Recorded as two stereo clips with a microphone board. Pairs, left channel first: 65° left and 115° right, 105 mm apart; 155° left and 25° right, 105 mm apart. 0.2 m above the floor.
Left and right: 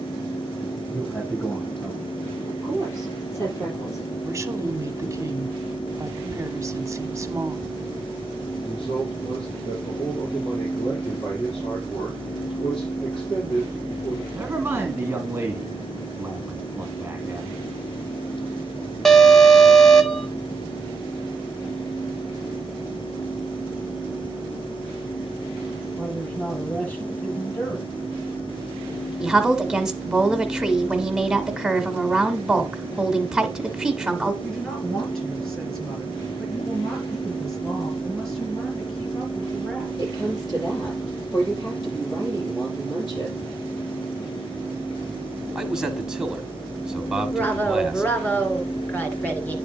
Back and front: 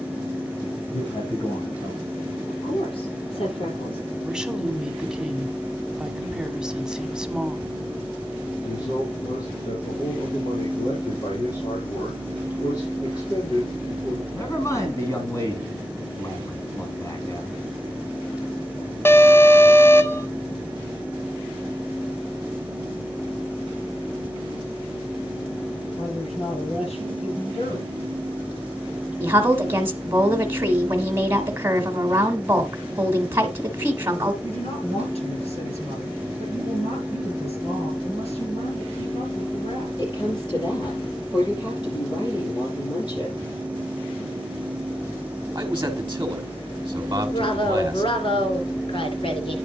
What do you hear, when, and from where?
0.9 s a man speaking: 140° left, 6.5 m
2.5 s a woman speaking: 130° left, 4.5 m
4.2 s a woman speaking: 100° right, 1.1 m
8.6 s a man speaking: 115° left, 4.5 m
14.3 s a man speaking: 175° right, 1.9 m
19.1 s an alarm: 150° left, 0.8 m
26.0 s a man speaking: 145° left, 5.5 m
29.2 s a woman speaking: 35° right, 1.3 m
34.4 s a woman speaking: 150° left, 4 m
40.0 s a woman speaking: 120° left, 4.5 m
45.5 s a man speaking: 30° right, 1.5 m
47.3 s a woman speaking: 140° left, 2.5 m